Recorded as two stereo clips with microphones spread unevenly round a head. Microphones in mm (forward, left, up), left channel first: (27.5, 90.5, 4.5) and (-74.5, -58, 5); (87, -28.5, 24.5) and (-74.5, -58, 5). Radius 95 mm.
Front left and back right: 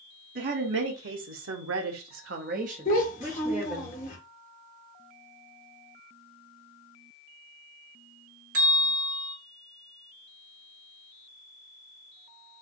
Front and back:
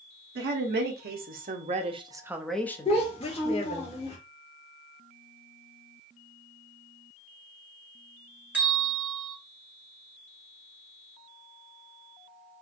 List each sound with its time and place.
0.3 s a woman speaking: 155° right, 1.4 m; by 3.9 s 35° right, 1.2 m
2.9 s a child speaking: 45° left, 1.1 m
8.5 s a bell: 85° right, 1.7 m